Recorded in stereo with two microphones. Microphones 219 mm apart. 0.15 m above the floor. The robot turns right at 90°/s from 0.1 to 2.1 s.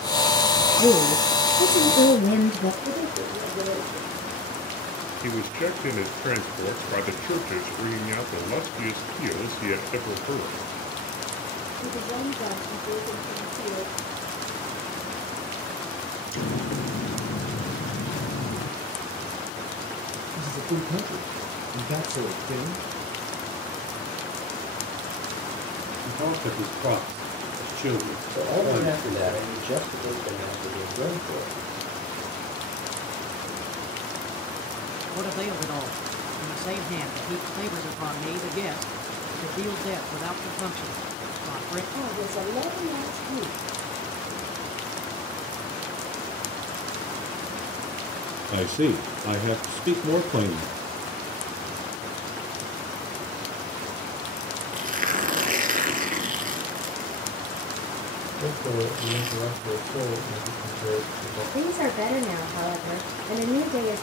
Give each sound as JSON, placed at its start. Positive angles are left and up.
{"t": 0.8, "sound": "a woman speaking", "azimuth_deg": -5, "distance_m": 2.5}
{"t": 2.8, "sound": "a woman speaking", "side_deg": -50, "distance_m": 4.5}
{"t": 5.2, "sound": "a man speaking", "side_deg": 45, "distance_m": 1.9}
{"t": 11.8, "sound": "a woman speaking", "side_deg": 30, "distance_m": 2.5}
{"t": 16.3, "sound": "an explosion", "side_deg": 85, "distance_m": 1.5}
{"t": 20.4, "sound": "a man speaking", "side_deg": -55, "distance_m": 2.5}
{"t": 26.1, "sound": "a man speaking", "side_deg": -55, "distance_m": 3.5}
{"t": 28.3, "sound": "a man speaking", "side_deg": -40, "distance_m": 5.0}
{"t": 35.1, "sound": "a man speaking", "side_deg": 5, "distance_m": 1.1}
{"t": 41.9, "sound": "a woman speaking", "side_deg": -30, "distance_m": 4.5}
{"t": 48.5, "sound": "a man speaking", "side_deg": -40, "distance_m": 1.7}
{"t": 54.7, "sound": "tearing paper", "side_deg": -40, "distance_m": 1.3}
{"t": 58.4, "sound": "a man speaking", "side_deg": 15, "distance_m": 7.0}
{"t": 61.5, "sound": "a woman speaking", "side_deg": -40, "distance_m": 6.5}